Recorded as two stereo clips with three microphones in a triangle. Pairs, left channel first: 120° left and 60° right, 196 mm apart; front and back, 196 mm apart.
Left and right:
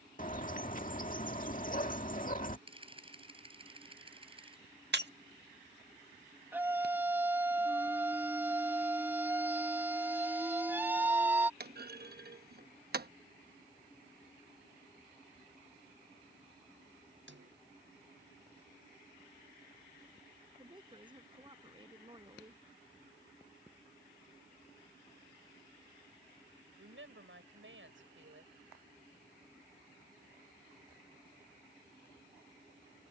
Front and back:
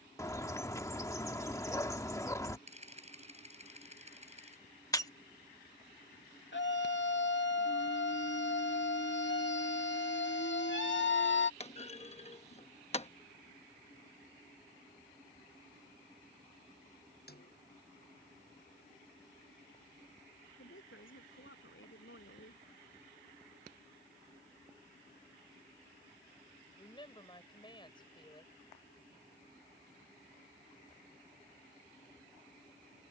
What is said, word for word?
The Bakers have cooperated loyally. Remember my commands, Felix.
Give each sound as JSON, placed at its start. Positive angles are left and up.
{"t": 0.2, "sound": "a bird", "azimuth_deg": 75}
{"t": 2.7, "sound": "a camera shutter", "azimuth_deg": -125}
{"t": 4.9, "sound": "breaking glass", "azimuth_deg": -70}
{"t": 6.5, "sound": "a scream", "azimuth_deg": 20}
{"t": 11.6, "sound": "a clunk", "azimuth_deg": -50}
{"t": 17.3, "sound": "a snare drum", "azimuth_deg": -35}
{"t": 20.6, "sound": "a woman speaking", "azimuth_deg": 5}
{"t": 26.8, "sound": "a woman speaking", "azimuth_deg": -65}